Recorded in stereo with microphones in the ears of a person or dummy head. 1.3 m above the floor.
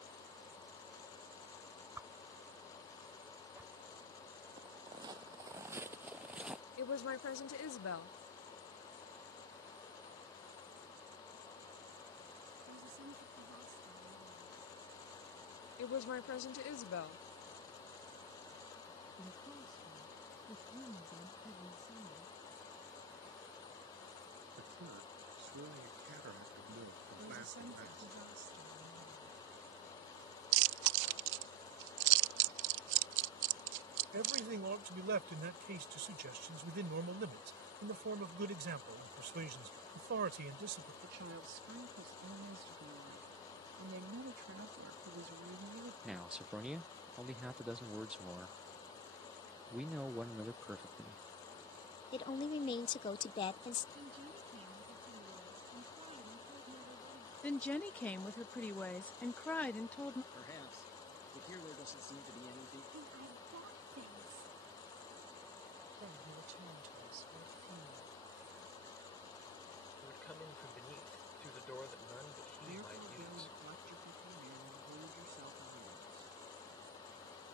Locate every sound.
2.0 s a whoosh: 10° right (ahead or behind)
4.6 s footsteps: 30° right (ahead or behind); by 6.6 s 5° right (ahead or behind)
6.8 s a woman speaking: 75° left (ahead or behind)
12.7 s a woman speaking: 90° right
15.8 s a woman speaking: 65° left (ahead or behind)
19.2 s a woman speaking: centre (ahead or behind)
24.6 s a man speaking: 65° right (ahead or behind)
27.2 s a woman speaking: 70° right (ahead or behind)
30.5 s chewing: 70° right (ahead or behind)
34.1 s a man speaking: 60° right (ahead or behind)
41.0 s a woman speaking: 65° right (ahead or behind)
46.0 s a man speaking: 5° right (ahead or behind)
52.1 s a woman speaking: 25° left (ahead or behind)
53.9 s a woman speaking: 35° right (ahead or behind)
57.4 s a woman speaking: 5° left (ahead or behind)
60.3 s a man speaking: 15° left (ahead or behind)
62.9 s a woman speaking: 85° right
66.0 s a woman speaking: 45° right (ahead or behind)
70.0 s a man speaking: 10° left (ahead or behind)
72.7 s a woman speaking: 55° right (ahead or behind)